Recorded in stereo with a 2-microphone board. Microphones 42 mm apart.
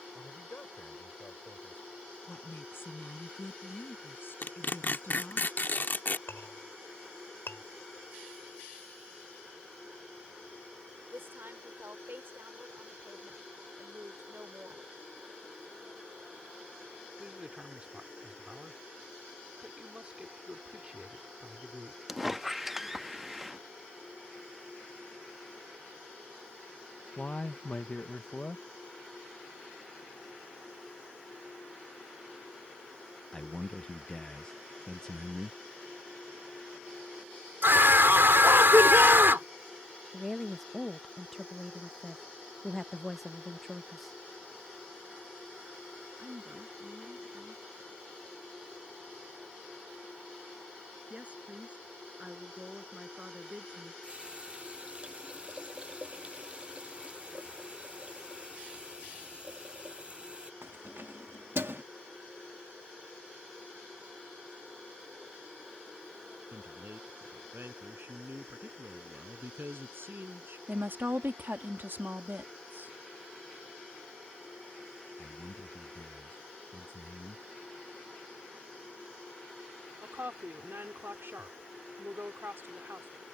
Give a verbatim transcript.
What have you got there, you thought thinkers? What makes a man a good linguist is yet to lie. This time he fell face downward on the pavement and moved no more. This is a charming spot, Mister Bauer, but you must get to appreciate it by degrees. Why, my dear Ursula? I wonder who dares answer me. Aurelius old, interpolated a fifth, who had the voice of a ventriloquist. Yes, please. I will go if my father bids me. She knew particularly well because it seemed they must all be cut into small bits. I wonder who dares answer me. A coffee at nine o'clock sharp. We'll go across to the house.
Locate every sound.
0.1 s a man speaking: 50° left (ahead or behind)
2.3 s a woman speaking: 60° left (ahead or behind)
4.4 s tearing paper: 55° left (ahead or behind)
6.3 s a clink: 75° left (ahead or behind)
11.1 s a woman speaking: 65° right (ahead or behind)
17.2 s a man speaking: 30° right (ahead or behind)
22.1 s a squeak: 10° right (ahead or behind)
27.2 s a man speaking: 35° left (ahead or behind)
33.3 s a man speaking: 20° left (ahead or behind)
37.6 s a scream: 65° right (ahead or behind)
40.1 s a woman speaking: centre (ahead or behind)
46.2 s a woman speaking: 90° right
51.1 s a woman speaking: 35° right (ahead or behind)
54.0 s a running tap: 30° right (ahead or behind)
60.6 s keys jangling: 65° right (ahead or behind)
66.5 s a man speaking: 65° right (ahead or behind)
70.7 s a woman speaking: 60° right (ahead or behind)
75.2 s a man speaking: 60° left (ahead or behind)
80.0 s a woman speaking: 70° right (ahead or behind)